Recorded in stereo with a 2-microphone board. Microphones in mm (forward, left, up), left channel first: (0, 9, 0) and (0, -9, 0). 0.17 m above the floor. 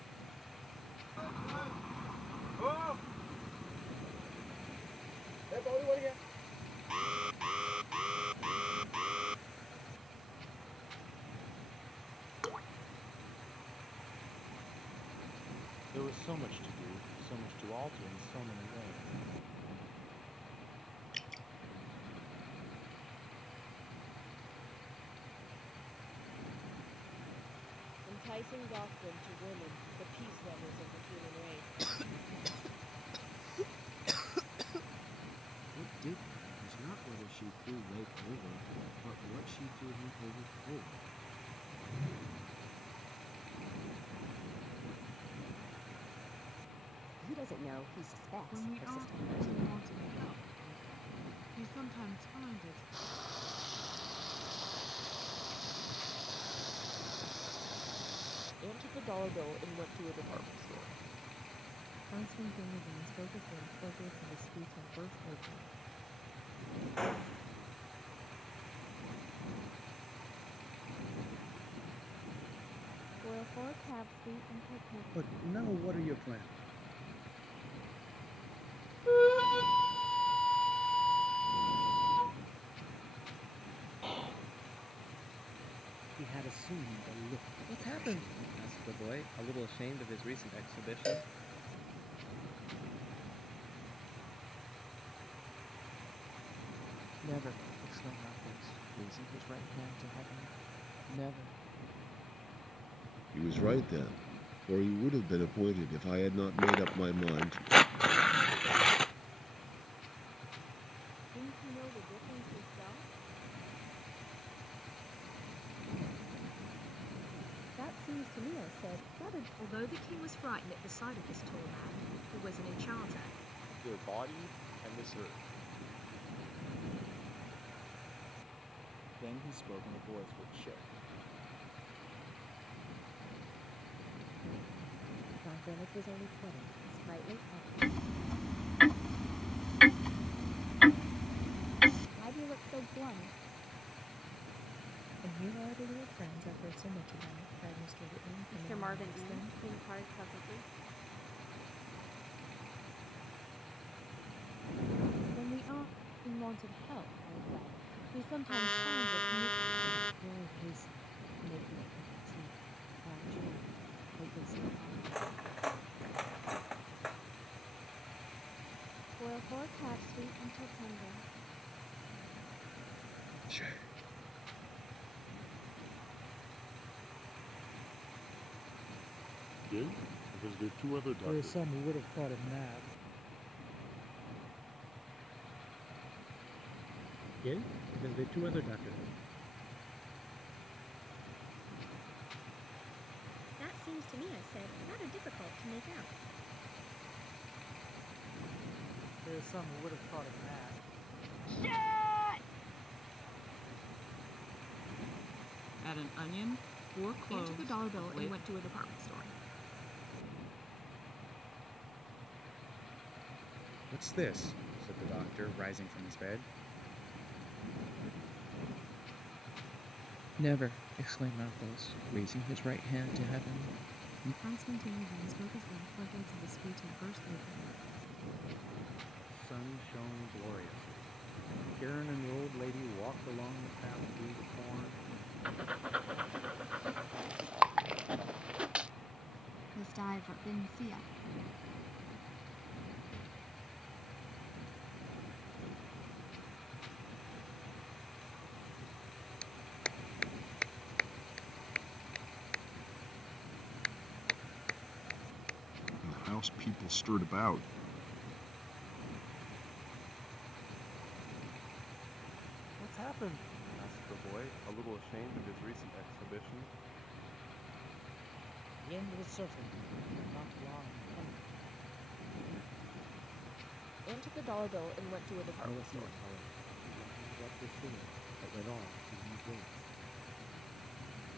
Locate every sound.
1.2 s a shout: 35° left (ahead or behind); by 6.2 s 55° right (ahead or behind)
6.9 s an alarm: 45° right (ahead or behind)
12.4 s dripping: 25° right (ahead or behind)
15.9 s a man speaking: 70° right (ahead or behind)
21.1 s dripping: 25° left (ahead or behind)
28.1 s a woman speaking: 70° right (ahead or behind)
31.8 s a cough: 20° right (ahead or behind)
35.8 s a man speaking: 30° left (ahead or behind)
41.7 s a whoosh: 60° right (ahead or behind)
47.1 s a woman speaking: 15° right (ahead or behind)
48.5 s a woman speaking: 15° left (ahead or behind)
52.9 s frying: 10° right (ahead or behind)
58.6 s a woman speaking: 50° right (ahead or behind)
62.1 s a woman speaking: 80° left
67.0 s a gunshot: 20° left (ahead or behind)
73.2 s a woman speaking: 80° left
75.1 s a man speaking: 30° right (ahead or behind)
79.1 s a flute: 50° left (ahead or behind)
84.0 s whispering: 20° right (ahead or behind)
86.2 s a man speaking: 65° right (ahead or behind)
87.7 s a man speaking: 60° left (ahead or behind)
91.0 s a cowbell: 70° left (ahead or behind)
97.2 s a woman speaking: 10° right (ahead or behind)
103.3 s a man speaking: 20° left (ahead or behind)
106.6 s tearing paper: 25° left (ahead or behind)
111.3 s a woman speaking: 80° left
117.8 s a woman speaking: 15° left (ahead or behind)
119.6 s a man speaking: 35° left (ahead or behind)
123.8 s a man speaking: 55° left (ahead or behind)
129.2 s a man speaking: 45° right (ahead or behind)
135.4 s a woman speaking: 15° left (ahead or behind)
137.8 s ticking: 25° left (ahead or behind)
142.2 s a woman speaking: 60° left (ahead or behind)
145.2 s a woman speaking: 55° right (ahead or behind)
148.5 s a woman speaking: 50° left (ahead or behind)
155.4 s a woman speaking: 35° left (ahead or behind)
158.5 s a trumpet: 55° left (ahead or behind)
160.2 s a woman speaking: 20° left (ahead or behind)
165.1 s cutlery clinking: 10° right (ahead or behind)
169.2 s a woman speaking: 80° left
173.5 s whispering: 25° right (ahead or behind)
179.7 s a man speaking: 25° right (ahead or behind)
181.2 s a man speaking: 5° left (ahead or behind)
187.4 s a man speaking: 55° left (ahead or behind)
193.6 s a woman speaking: 20° right (ahead or behind)
199.2 s a man speaking: 70° left (ahead or behind)
201.5 s a shout: 80° left
205.8 s a woman speaking: 35° left (ahead or behind)
207.3 s a woman speaking: 25° left (ahead or behind)
213.9 s a man speaking: 20° right (ahead or behind)
220.4 s a woman speaking: 25° left (ahead or behind)
224.4 s a woman speaking: 5° left (ahead or behind)
229.2 s a man speaking: 75° left (ahead or behind)
235.4 s breathing: 75° right (ahead or behind)
239.8 s a woman speaking: 25° left (ahead or behind)
243.1 s an explosion: 85° left
249.4 s a clap: 65° left (ahead or behind)
256.0 s a man speaking: 20° left (ahead or behind)
262.8 s a man speaking: 35° left (ahead or behind)
268.8 s a man speaking: 5° left (ahead or behind)
274.1 s a woman speaking: 45° right (ahead or behind)
275.6 s a man speaking: 20° left (ahead or behind)